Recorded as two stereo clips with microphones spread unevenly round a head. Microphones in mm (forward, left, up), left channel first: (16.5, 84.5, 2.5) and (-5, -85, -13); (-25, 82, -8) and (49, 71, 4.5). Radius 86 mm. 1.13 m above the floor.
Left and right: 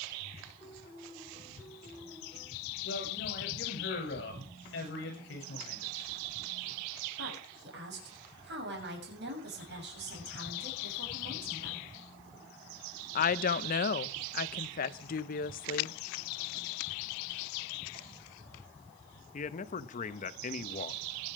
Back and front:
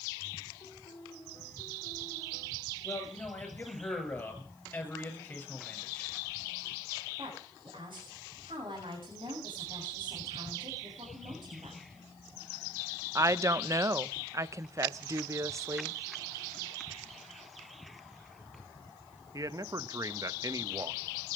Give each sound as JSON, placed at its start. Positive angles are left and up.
{"t": 0.6, "sound": "a piano", "azimuth_deg": 150, "distance_m": 4.5}
{"t": 2.8, "sound": "a man speaking", "azimuth_deg": 110, "distance_m": 8.0}
{"t": 7.2, "sound": "a woman speaking", "azimuth_deg": -70, "distance_m": 6.5}
{"t": 13.2, "sound": "a woman speaking", "azimuth_deg": 40, "distance_m": 0.9}
{"t": 19.3, "sound": "a man speaking", "azimuth_deg": 35, "distance_m": 1.2}